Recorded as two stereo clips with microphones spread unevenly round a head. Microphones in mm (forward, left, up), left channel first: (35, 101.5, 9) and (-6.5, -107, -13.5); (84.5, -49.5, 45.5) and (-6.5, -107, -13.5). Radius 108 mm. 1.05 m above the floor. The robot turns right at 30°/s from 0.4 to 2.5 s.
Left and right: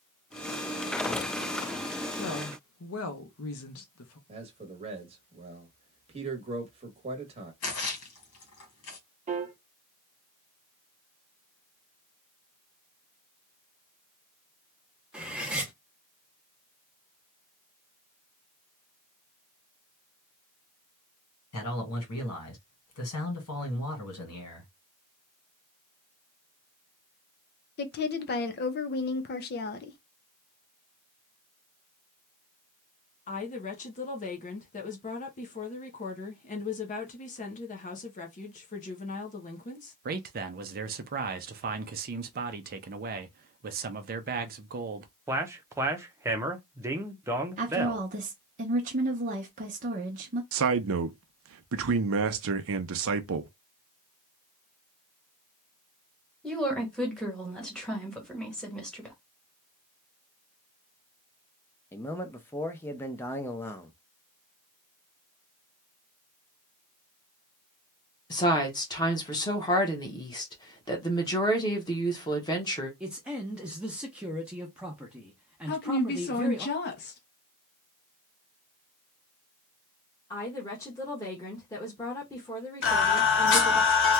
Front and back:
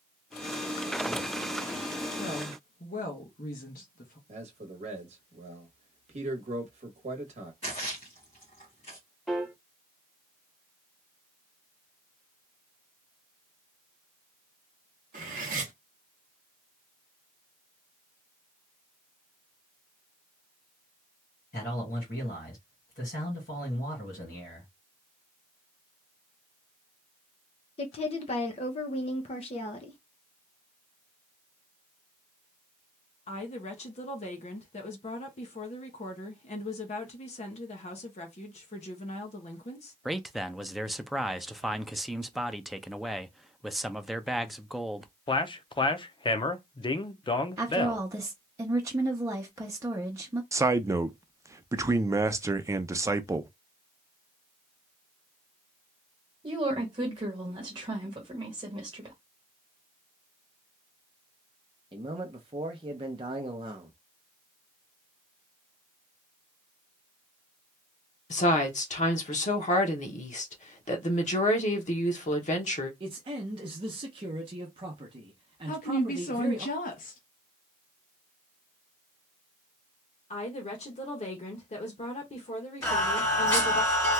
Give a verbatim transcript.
Well, reasoned the fox. As for the Reds, well, Peter groped for quite a time. Had all at once realized that the sound of falling water was in the air. Dictated by an overweening partiality. I, the wretched little vagrant that was brought up before the recorder and was about to be sent to the House of Refuge for juvenile delinquents. Great then was their surprise to find Cassim's body taken away, with some of their bags of gold. Flash, clash, hammer, ding, dong, After bell. all, this enrichment of life by storage... Side note, between master and disciple. You are a good girl not to triumph over me, said Mister Bell. A moment before, he had been dying alone. Besides, times were so hard in the East that the majority of the youthful adventure... Its end is the security of property. And How can property you be so unjust? I, the wretched little vagrant that was brought up before the recorder... and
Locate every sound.
2.2 s a woman speaking: 55° left, 1.0 m; by 4.2 s 65° left, 1.0 m
4.3 s a man speaking: 165° right, 1.0 m
7.6 s a splash: 95° left, 1.3 m
9.3 s a piano: 110° right, 0.8 m
15.1 s cutlery clinking: 170° left, 0.7 m
21.5 s a man speaking: 75° left, 1.7 m
27.8 s a woman speaking: 85° left, 0.6 m
33.3 s a woman speaking: 55° left, 0.7 m
40.0 s a man speaking: 90° right, 0.5 m
45.3 s a man speaking: 30° right, 0.6 m
47.6 s a woman speaking: 140° right, 0.7 m
50.5 s a man speaking: 105° right, 0.6 m
56.4 s a woman speaking: 165° left, 1.2 m
61.9 s a man speaking: 160° left, 0.6 m
68.3 s a woman speaking: 5° left, 1.0 m
73.0 s a man speaking: 175° left, 0.7 m
75.7 s a woman speaking: 45° left, 1.0 m
80.3 s a woman speaking: straight ahead, 1.0 m
82.8 s singing: 75° left, 1.6 m